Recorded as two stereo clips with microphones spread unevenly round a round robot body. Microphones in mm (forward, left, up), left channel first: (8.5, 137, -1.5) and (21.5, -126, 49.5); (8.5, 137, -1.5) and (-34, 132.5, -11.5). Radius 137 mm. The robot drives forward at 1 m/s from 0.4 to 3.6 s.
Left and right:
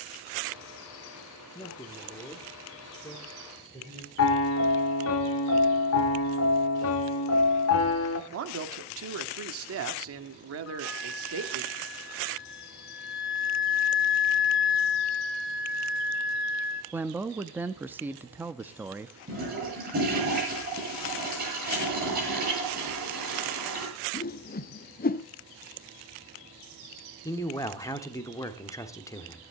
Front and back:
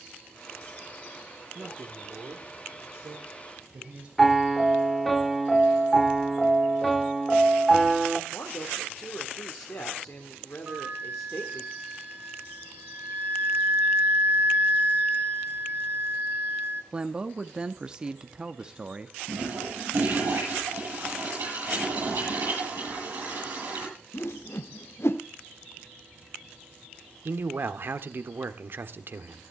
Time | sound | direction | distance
1.6 | a man speaking | 160° left | 1.3 m
4.2 | a piano | 100° left | 1.6 m
8.3 | a man speaking | 50° right | 1.6 m
10.7 | a flute | 140° left | 2 m
16.9 | a man speaking | 175° left | 0.7 m
19.3 | a toilet flushing | 145° right | 9.5 m
24.1 | a whoosh | 35° left | 0.6 m
27.2 | a man speaking | 165° left | 1.3 m